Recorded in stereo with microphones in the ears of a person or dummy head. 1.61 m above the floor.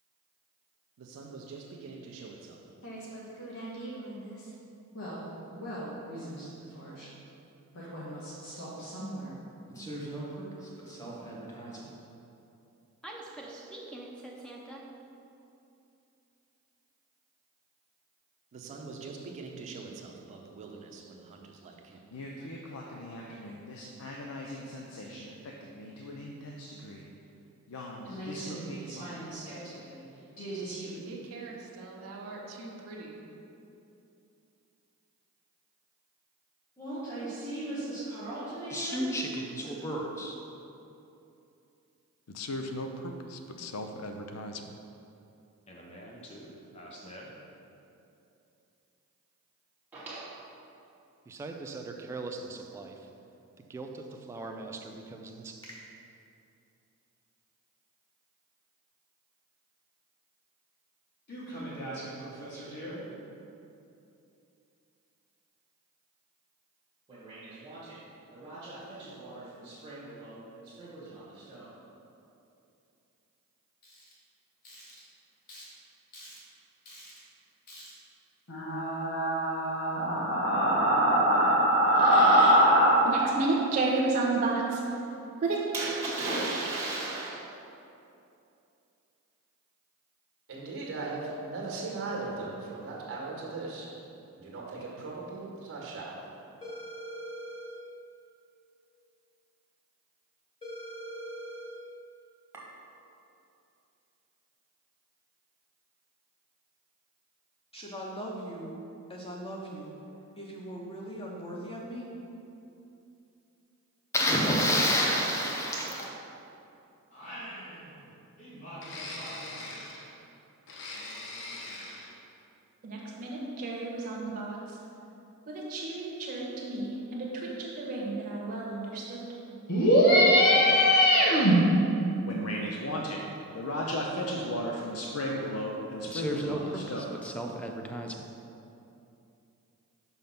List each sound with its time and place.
1.0 s a man speaking: 75° right (ahead or behind), 0.6 m
2.8 s a woman speaking: 70° left (ahead or behind), 1.4 m
4.9 s a woman speaking: 75° left (ahead or behind), 1.6 m
9.7 s a man speaking: 20° left (ahead or behind), 1.6 m
13.0 s a woman speaking: 5° left (ahead or behind), 0.7 m
18.5 s a man speaking: 40° right (ahead or behind), 0.8 m
22.1 s a man speaking: 75° left (ahead or behind), 0.7 m
28.0 s a woman speaking: 50° left (ahead or behind), 2.5 m
31.1 s a woman speaking: 80° right, 1.3 m
36.8 s a woman speaking: 15° left (ahead or behind), 1.8 m
38.7 s a man speaking: 20° left (ahead or behind), 0.8 m
42.3 s a man speaking: 85° left, 0.6 m
45.7 s a man speaking: 35° left (ahead or behind), 0.8 m
49.9 s a drawer: 10° right (ahead or behind), 1.8 m
51.2 s a man speaking: 15° right (ahead or behind), 0.5 m
55.6 s a finger snap: 25° left (ahead or behind), 1.2 m
61.3 s a man speaking: 60° left (ahead or behind), 2.5 m
67.1 s a man speaking: 20° right (ahead or behind), 1.9 m
73.8 s a rattle: 55° left (ahead or behind), 1.8 m
78.5 s frying: 65° left (ahead or behind), 1.6 m
83.0 s a woman speaking: 40° right (ahead or behind), 0.8 m
85.7 s a splash: 15° right (ahead or behind), 2.0 m
90.5 s a man speaking: 70° right (ahead or behind), 1.6 m
96.6 s a phone ringing: 30° left (ahead or behind), 1.7 m
102.5 s a clink: 20° right (ahead or behind), 1.1 m
107.7 s a woman speaking: 25° left (ahead or behind), 0.9 m
114.1 s a splash: 20° left (ahead or behind), 0.8 m
117.1 s singing: 40° left (ahead or behind), 1.9 m
118.8 s a blender: 65° left (ahead or behind), 0.8 m
122.8 s a woman speaking: 45° right (ahead or behind), 1.6 m
129.7 s a scream: 55° left (ahead or behind), 1.4 m
132.3 s a man speaking: 75° left (ahead or behind), 0.6 m
136.0 s a man speaking: 10° left (ahead or behind), 0.6 m